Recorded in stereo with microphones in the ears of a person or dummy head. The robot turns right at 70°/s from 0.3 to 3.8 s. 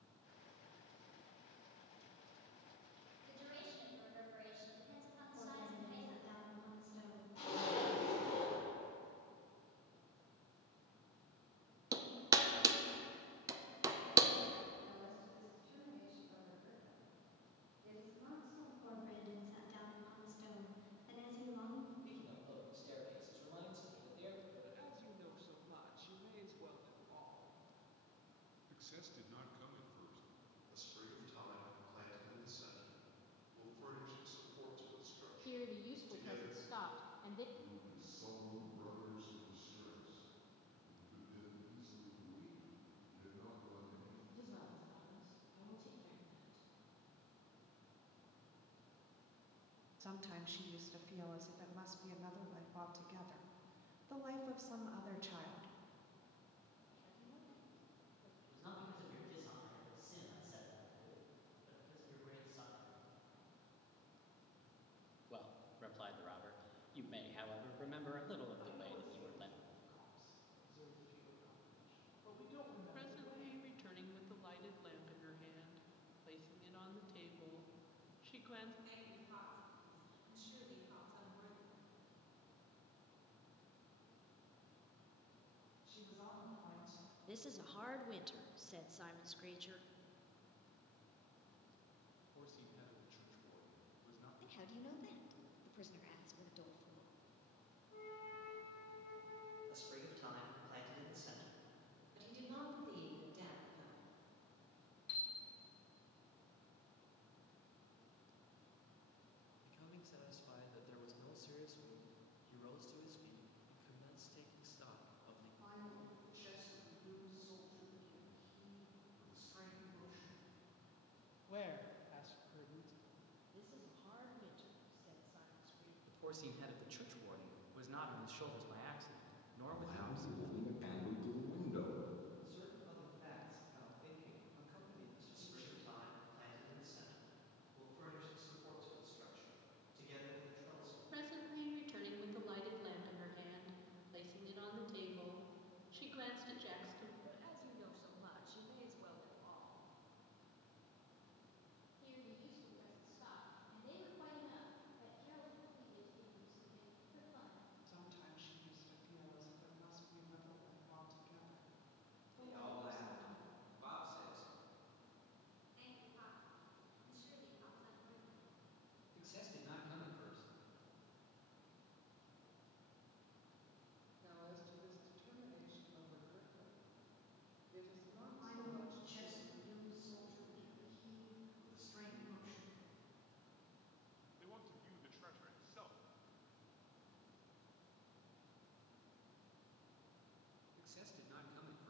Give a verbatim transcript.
Pour ten and lay that down upon the stove. Now, as to this determination of Roberta, it is not so. Poor Brandon sat down upon the stone. Then as he longed... Speaking of loading staircases reminds me that there... But as you know so much, you may as well know all. Success did not come at first. A spring of time planted in the center will furnish support to the structure. Here the useful peasant stopped, and they... Some brothers in distress, who did easily weep, did not run in. It is well, Mister Barnes. I will take care of that. Sometimes she used to feel as if it must be another life altogether, the life of some other child. It was not because of your dishonor or sin I set that goal, but because of your great suffering. Well, replied the robber, you may, however, remember a little of the way that you were led. Presently, returning with the lighted lamp in her hand, placing it on the table, she glanced at the pots, and surely pots unworthy. She was on the point. This is a hard winter, said Simon Screecher. Horsey Peddle Churchward was not... And how do you know that? The prisoner asked with a doleful look. A sprig of thyme planted in the center. But he did not believe that death fell. Becoming satisfied that there was no serious wound, he rose to his feet and commenced taking stock of the final chest of the good soldier began to heave with a striking motion. Where? Asked Prudent. This is a hard winter, said Simon Screecher. The porcine head of the churchwarden was not on his shoulders by accident, nor without something angled to the window. Certain other facts now thinking accompanied this sprig of thyme planted in the center will furnish support to the structure, together with the trellis. Presently, returning with the lighted lamp in her hand, placing it on the table, she glanced at Jackson. But as you know so much, you may as well know all. Here the useful peasant stopped, and they were quite enough, but Harold completed in use of it for fun. Sometimes she used to feel as if it must be another life altogether. They all laughed. Bob says, thank you, Pop. And surely Pop's unworthy. Success did not come at first. Now, as to this determination of Roberta, it is not so much the chest of the young soldier began to heave with a striking motion. They want to view the treasure itself. Success did not come at first.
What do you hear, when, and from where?
3.2 s a woman speaking: 130° right, 3 m; by 6.3 s 90° right, 3 m
5.3 s a woman speaking: 65° left (ahead or behind), 2.5 m
7.3 s a zipper: 35° left (ahead or behind), 3 m
11.9 s hammering: 15° right (ahead or behind), 0.6 m
14.8 s a woman speaking: 65° right (ahead or behind), 2 m
18.8 s a woman speaking: 80° left, 3 m
22.0 s a man speaking: 40° right (ahead or behind), 2.5 m
24.5 s a woman speaking: 45° right (ahead or behind), 0.7 m
28.7 s a man speaking: 55° right (ahead or behind), 0.8 m
30.7 s a man speaking: 80° right, 4 m
35.5 s a woman speaking: 20° left (ahead or behind), 0.6 m
37.5 s a man speaking: 65° right (ahead or behind), 2.5 m
44.3 s a woman speaking: 60° left (ahead or behind), 1.5 m
50.0 s a woman speaking: 15° right (ahead or behind), 0.9 m
56.9 s a woman speaking: 15° left (ahead or behind), 2.5 m
58.4 s a man speaking: 10° right (ahead or behind), 4 m
65.3 s a man speaking: 5° left (ahead or behind), 1.1 m
68.6 s a woman speaking: 30° left (ahead or behind), 2.5 m
72.9 s a woman speaking: 5° left (ahead or behind), 1.2 m
78.8 s a woman speaking: 75° right (ahead or behind), 3.5 m
85.8 s a woman speaking: 45° left (ahead or behind), 4 m
87.3 s a woman speaking: centre (ahead or behind), 0.5 m
92.2 s a man speaking: 75° left (ahead or behind), 1.5 m
94.4 s a woman speaking: 45° left (ahead or behind), 1.0 m
97.9 s a flute: 55° left (ahead or behind), 2.5 m
99.7 s a man speaking: 45° right (ahead or behind), 2 m
102.2 s a woman speaking: 60° right (ahead or behind), 3.5 m
105.1 s a chime: 60° left (ahead or behind), 0.9 m
109.6 s a man speaking: 70° left (ahead or behind), 1.2 m
115.6 s a man speaking: 15° right (ahead or behind), 2 m
121.5 s a man speaking: 30° left (ahead or behind), 0.7 m
123.5 s a woman speaking: 25° right (ahead or behind), 0.7 m
126.1 s a man speaking: 85° right, 1.1 m
129.7 s a man speaking: 70° left (ahead or behind), 1.4 m
132.4 s a man speaking: 40° right (ahead or behind), 3 m
135.3 s a man speaking: 45° right (ahead or behind), 3.5 m
141.1 s a woman speaking: 25° right (ahead or behind), 1.7 m
147.2 s a woman speaking: 60° right (ahead or behind), 1.0 m
152.0 s a woman speaking: 45° left (ahead or behind), 1.7 m
157.9 s a woman speaking: 65° left (ahead or behind), 2 m
162.4 s a man speaking: 75° right (ahead or behind), 3 m
165.8 s a woman speaking: 70° right (ahead or behind), 3.5 m
169.2 s a man speaking: 85° left, 2.5 m
174.2 s a woman speaking: 30° right (ahead or behind), 1.9 m
178.4 s a man speaking: 5° right (ahead or behind), 3.5 m
184.4 s a man speaking: 5° right (ahead or behind), 0.7 m
190.8 s a man speaking: 70° right (ahead or behind), 1.0 m